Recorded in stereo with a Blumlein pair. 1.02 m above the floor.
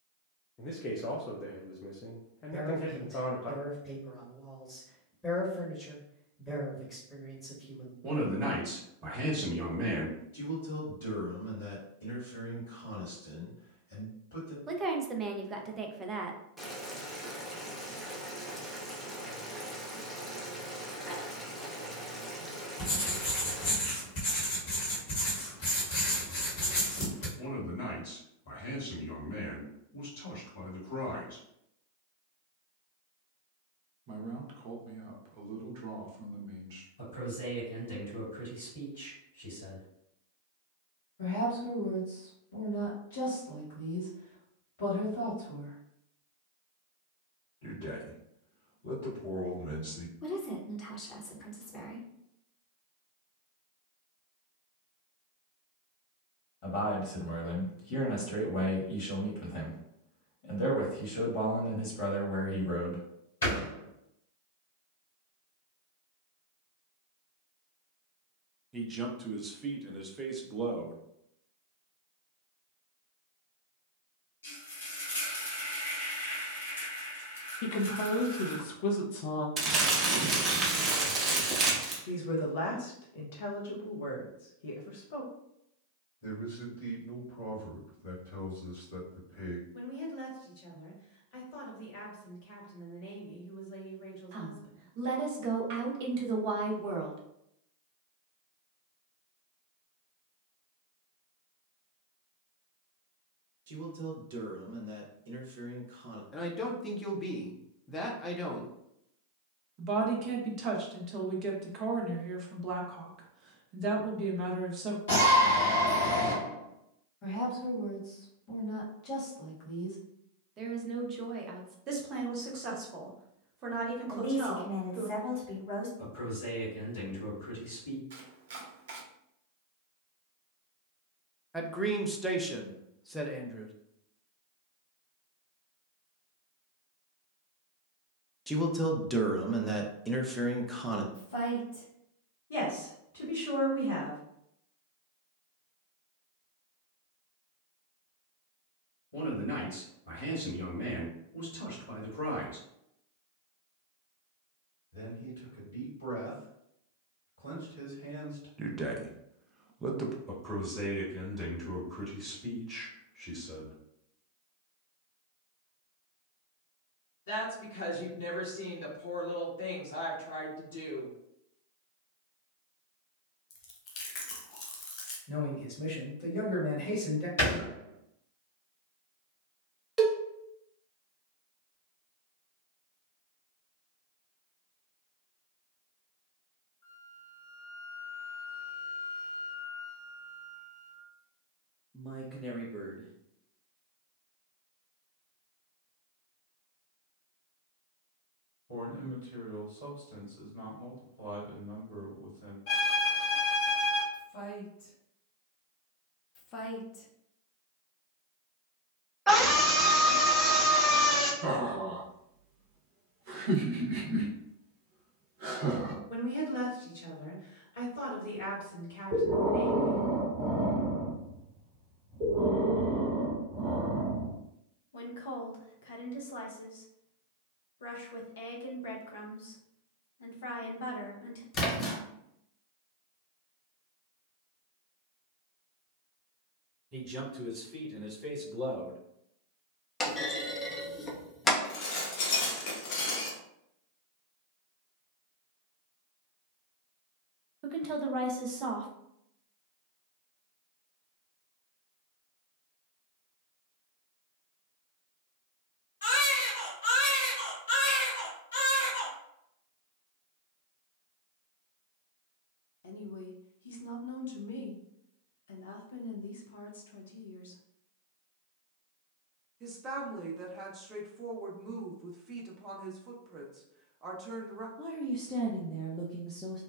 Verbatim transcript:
In this case, also the head was missing, and then Bare the head had paint, fallen apart. bare of paper on walls, bare of furniture, bare of experience of human One of the living. knights, a handsome young man, You will tell Durham and that interfering Coniston and put them. Withern's the man you've got to thank for that. one of the knights, a handsome young man, was touched by the cries. My round called me up, a little draw from the main sh- A prosaic ending to a pretty speech, she said. Perhaps her words were not just like these, but her thoughts were. Dear Daddy, let the poor old men sleep. What is it, Natasha? Said Princess Mary. Abide, said Merlin. Here in a straight way ye shall meet with him. And therewith he showed Balin and his brother where he rode. He jumped to his feet and his face glowed. He composed an exquisite song. These were the last intelligible words he ever spoke. There is indeed no proverb that tells us that the pig... When we had left each other, I thought of the absent captain in the Navy who was Lady Rachel's Come, husband. Let us go out into the wide world. She will tell Durham and that interfering con... And I don't think you'll be. That I don't. The body can't be touched until we get the coroner here from Blackhawk. And that will be a matter of several... Perhaps her words were not just like these. There is no joy outside. This plan was successful, for not even close enough. Khaleesi commanded several to be roasted. A prosaic ending to a pretty speech. At Green Station, said Andrew. She will tell Durham and that interfering con... Fight. Yes, to be sure we have. One of the knights, a handsome young man, was touched by the cries. Then he took a deep breath, clenched his hands... Dear Daddy, let the... A prosaic ending to a pretty speech, she said. That's because you've never seen the poor little things I've tried to do. Knowing his mission, the younger man hastened down. My canary bird. For an immaterial substance is not multiplied in number within. Fight. Fight. When we had left each other, I thought of the absent captain of the Navy. When cold, cut into slices, brush with egg and breadcrumbs, and fry in butter until... He jumped to his feet and his face glowed. Cook until the rice is soft. Anyway, he's not known to me, and I've been in these parts twenty years. His family that had straightforward moved with feet upon his footprints are turned around. Why are you standing there looking so...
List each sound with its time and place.
0.6 s a man speaking: 30° left, 0.6 m
2.5 s a man speaking: 10° left, 1.0 m
8.0 s a man speaking: 35° right, 1.0 m
10.3 s a man speaking: 60° left, 1.5 m
14.7 s a woman speaking: 25° right, 0.5 m
16.6 s boiling: straight ahead, 0.6 m
22.8 s writing: 50° left, 1.2 m
27.4 s a man speaking: 60° left, 1.4 m
34.1 s a man speaking: 50° right, 0.8 m
37.0 s a man speaking: 70° left, 1.8 m
41.2 s a woman speaking: 55° left, 1.3 m
47.6 s a man speaking: 60° left, 1.2 m
50.2 s a woman speaking: 30° left, 0.9 m
56.6 s a man speaking: 45° left, 1.2 m
63.4 s a thud: 65° left, 1.6 m
68.7 s a man speaking: 15° right, 0.6 m
74.4 s frying: 70° left, 0.9 m
77.6 s a woman speaking: 50° left, 0.6 m
79.6 s crumpling: 25° right, 0.8 m
82.1 s a woman speaking: 55° left, 0.6 m
86.2 s a man speaking: 65° left, 1.6 m
89.7 s a woman speaking: 45° left, 1.2 m
94.3 s a woman speaking: 50° right, 0.7 m
103.7 s a man speaking: 60° right, 0.8 m
106.3 s a man speaking: 20° left, 0.7 m
109.8 s a woman speaking: 35° right, 0.7 m
115.1 s a shout: 65° left, 1.1 m
117.2 s a woman speaking: 35° left, 1.2 m
120.6 s a woman speaking: 30° right, 0.8 m
121.9 s a woman speaking: 35° right, 1.0 m
124.1 s a woman speaking: 55° left, 1.2 m
126.0 s a man speaking: 60° left, 1.6 m
128.1 s chopping: 60° right, 0.5 m
131.5 s a man speaking: straight ahead, 0.5 m
138.5 s a man speaking: straight ahead, 0.6 m
141.1 s a woman speaking: 70° left, 0.7 m
142.5 s a woman speaking: 65° left, 1.8 m
149.1 s a man speaking: 65° left, 1.5 m
154.9 s a man speaking: 70° left, 1.7 m
158.6 s a man speaking: 15° right, 0.6 m
160.3 s a man speaking: 15° right, 1.1 m
167.3 s a woman speaking: 60° left, 1.1 m
173.5 s chewing: 35° left, 0.6 m
175.3 s a man speaking: 45° left, 1.3 m
177.4 s a thud: 65° left, 1.5 m
180.0 s a cowbell: 5° right, 0.7 m
186.8 s a flute: 70° left, 1.9 m
191.9 s a man speaking: straight ahead, 0.5 m
198.7 s a man speaking: 70° left, 1.7 m
202.7 s a violin: 50° left, 1.2 m
204.1 s a woman speaking: 50° left, 1.3 m
206.3 s a woman speaking: 35° left, 0.6 m
209.3 s a scream: straight ahead, 0.9 m
211.4 s laughter: 60° right, 0.8 m
216.1 s a woman speaking: 70° left, 1.6 m
219.1 s breathing: 25° right, 1.3 m
224.9 s a woman speaking: 60° left, 0.6 m
231.5 s a splash: 35° left, 0.8 m
236.9 s a man speaking: 30° right, 1.3 m
240.0 s a clunk: 20° left, 0.6 m
241.6 s dishes clattering: 45° left, 0.6 m
247.6 s a woman speaking: 40° right, 0.7 m
256.0 s a baby crying: 65° left, 0.9 m
262.8 s a woman speaking: 65° left, 0.5 m
269.6 s a woman speaking: 25° right, 0.8 m
274.8 s a woman speaking: 5° left, 0.5 m